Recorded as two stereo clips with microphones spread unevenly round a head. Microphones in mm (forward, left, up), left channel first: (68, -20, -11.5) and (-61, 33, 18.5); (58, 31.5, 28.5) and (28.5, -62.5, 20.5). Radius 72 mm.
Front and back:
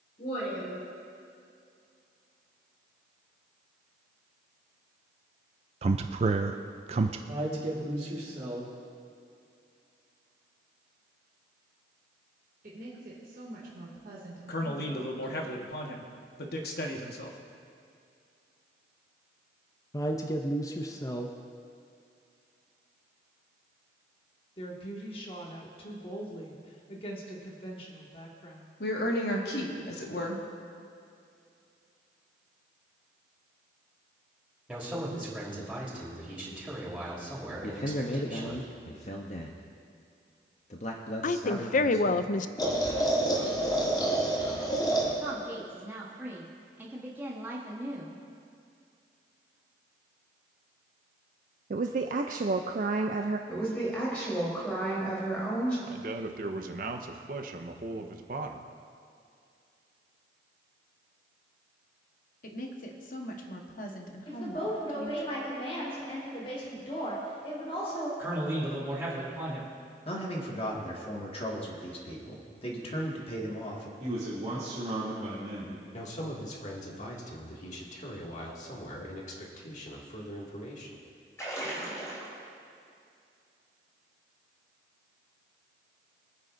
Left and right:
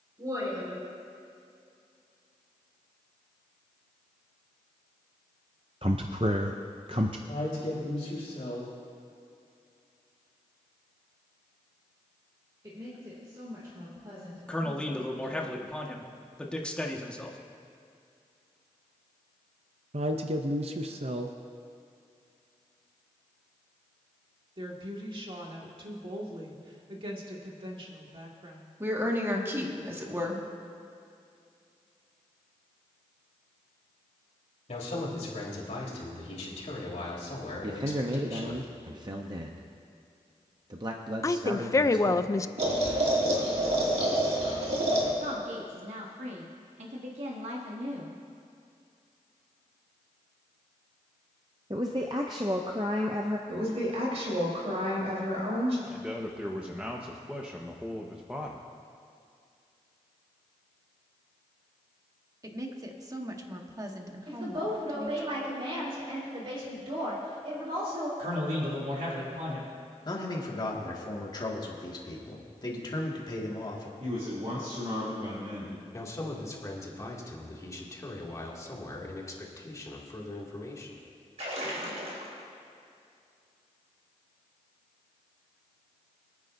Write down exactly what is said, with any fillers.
뭐예요? Come to prayer. Come to Try to get loose yourself. It makes it so much more pleasant and Colonel leaned a little more heavily upon him, but Dick steadied himself. Try to get loose yourself. Their beauty shone out too boldly against a conventional background. We're earning our keep, as it were. Now some of his friends advised him that he should tarry a while somewhere in expectation of... and fell dead. The black blood I think very well of Miss... Tom Gates is now free and can begin life anew. It was the actual crime of her... It was the actual crime of her own... Find out if there was an ounce of flesh on the whole of his bottom. It makes it so much more pleasant and homely. If the boat would obey my commands to enter the basement door, it would also... Colonel leaned a little more heavily upon him. Not having forgotten their former troubles with these people, they determined to pay them off. He was at once surrounded by men. Now some of his friends advised him that he should tarry a while somewhere in expectation of further information.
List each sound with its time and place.
0.2 s a woman speaking: 60° right, 5.5 m
5.8 s a man speaking: 165° right, 0.5 m
7.3 s a man speaking: 105° left, 3 m
12.6 s a woman speaking: 170° right, 2.5 m
14.5 s a man speaking: 5° right, 1.6 m
19.9 s a man speaking: 90° right, 0.7 m
24.6 s a woman speaking: 75° right, 2 m
28.8 s a woman speaking: 40° right, 1.9 m
34.7 s a man speaking: 75° left, 4 m
37.6 s a man speaking: 65° right, 0.9 m
41.2 s a woman speaking: 15° left, 0.5 m
42.6 s boiling: 90° right, 2.5 m
45.2 s a woman speaking: 125° right, 1.3 m
51.7 s a woman speaking: 170° right, 0.5 m
53.5 s a woman speaking: 105° right, 4 m
55.9 s a man speaking: 170° left, 1.1 m
62.4 s a woman speaking: 55° right, 1.4 m
64.3 s a woman speaking: 80° right, 4.5 m
68.2 s a man speaking: 125° right, 3.5 m
70.0 s a man speaking: 30° left, 2 m
74.0 s a man speaking: 155° right, 3 m
75.9 s a man speaking: 15° left, 2.5 m
81.4 s a splash: 100° right, 3 m